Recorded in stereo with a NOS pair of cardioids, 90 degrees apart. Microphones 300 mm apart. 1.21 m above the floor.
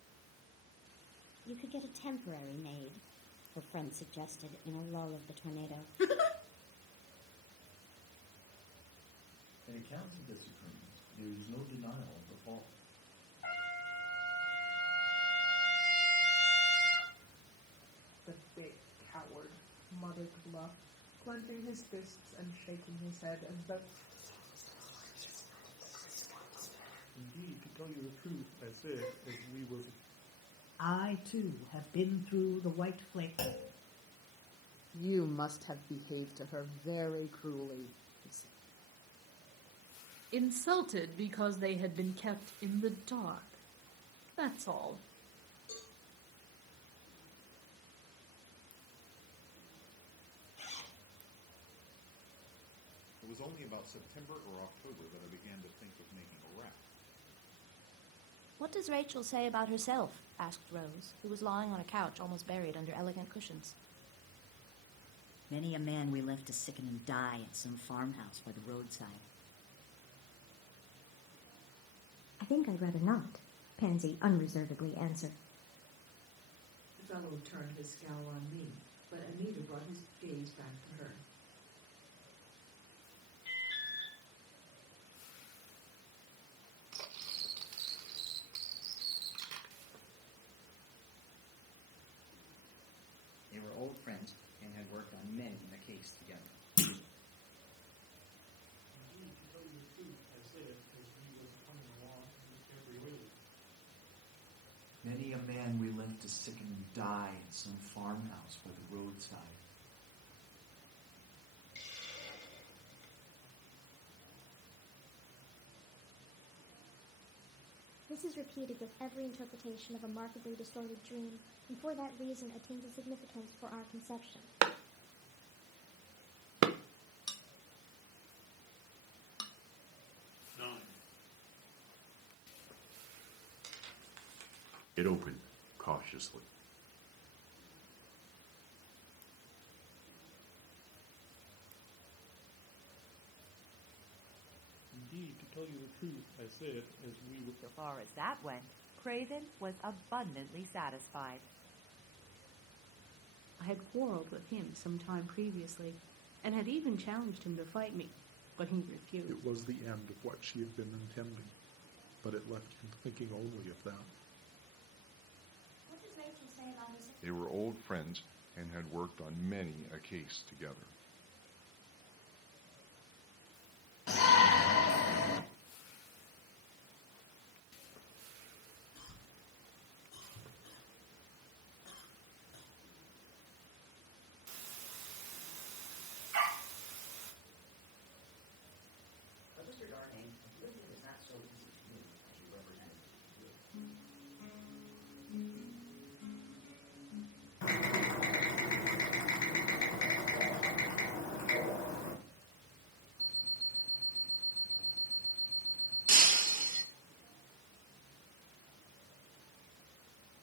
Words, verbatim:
You could get a temporary maid, her friend suggested in a lull of the tornado. In accounts of this occurrence, there is no denial of the fall. The thick coward, muttered Bluff, clenching his fists and shaking his head as though... Indeed, to tell you the truth, I said, as we were... I, too, have been through the White Flake. You must have behaved to her very cruelly. Insulted because they had been kept in the dark. That's all. It was only about September or October that I began to think of making a raft. What does Rachel say about herself? Asked Rose, who was lying on a couch almost buried under elegant cushions. Many a man we left to sicken and die at some farmhouse by the roadside. I think I'd rather not, Pansy unreservedly answered. The fellow turned his scowl on me, but Anita brought his gaze back to her. They were old friends and had worked on many a case together. Indeed, to tell you the truth, I said it as we were coming along in every way. Many a man we left to sicken and die in some farmhouse by the roadside. This is repeated with every interpretation of a markedly distorted dream, and for that reason attains a significance for our conception. Nine. It opened cautiously. Indeed, to tell you the truth, I said, as we were... So far as that went, Craven was abundantly satisfied. I had quarreled with him some time previously, and had even challenged him to fight me, but he refused. It was the end of what she had been intending, but it left him thinking only of that. What does Rachel say about his... They were old friends and had worked on many a case together.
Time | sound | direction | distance
1.5 | a woman speaking | 20° left | 0.7 m
6.0 | a giggle | 40° left | 0.8 m
9.7 | a man speaking | 25° left | 2.5 m
13.4 | a trumpet | 40° left | 2.5 m
18.3 | a woman speaking | 15° left | 1.4 m
23.9 | whispering | 70° left | 4 m
27.1 | a man speaking | 10° left | 1.2 m
29.0 | a gasp | 40° left | 2.0 m
30.8 | a man speaking | 55° left | 0.7 m
33.4 | a clunk | 50° left | 1.9 m
34.9 | a woman speaking | 15° left | 0.7 m
40.3 | a woman speaking | 35° right | 0.7 m
45.7 | a cowbell | 70° left | 4 m
50.6 | a zipper | 20° left | 1.4 m
53.2 | a man speaking | 30° left | 1.0 m
58.6 | a woman speaking | 65° right | 0.5 m
65.5 | a man speaking | 40° left | 0.7 m
72.4 | a woman speaking | 50° left | 0.5 m
77.0 | a woman speaking | 40° right | 3 m
83.5 | an alarm | 70° left | 4.5 m
86.9 | cutlery clinking | 60° right | 0.7 m
93.5 | a man speaking | 30° left | 1.7 m
96.8 | a clunk | 55° left | 1.0 m
98.9 | a man speaking | 65° right | 3 m
105.0 | a man speaking | 55° right | 2 m
111.8 | a hiss | 40° left | 2 m
118.1 | a woman speaking | 5° left | 0.6 m
124.6 | a clap | 70° right | 0.7 m
127.3 | a bell | 15° left | 1.1 m
130.6 | a man speaking | 65° left | 2 m
133.6 | tearing paper | 70° right | 1.4 m
135.0 | a man speaking | 50° right | 0.9 m
144.9 | a man speaking | 25° left | 0.9 m
147.6 | a woman speaking | 5° right | 0.6 m
153.6 | a woman speaking | 65° right | 0.7 m
159.3 | a man speaking | 50° right | 0.7 m
165.9 | a woman speaking | 65° right | 3 m
167.2 | a man speaking | 5° right | 0.6 m
174.1 | a shout | 50° left | 1.3 m
178.9 | a cough | 60° left | 3.5 m
184.5 | a hiss | 65° right | 1.1 m
186.3 | a dog barking | 55° right | 3 m
189.6 | a man speaking | 70° left | 4 m
193.7 | a guitar | 65° left | 4 m
197.6 | typing on a keyboard | 65° left | 4 m
203.2 | an alarm clock | 5° right | 0.9 m
206.1 | breaking glass | 25° right | 1.4 m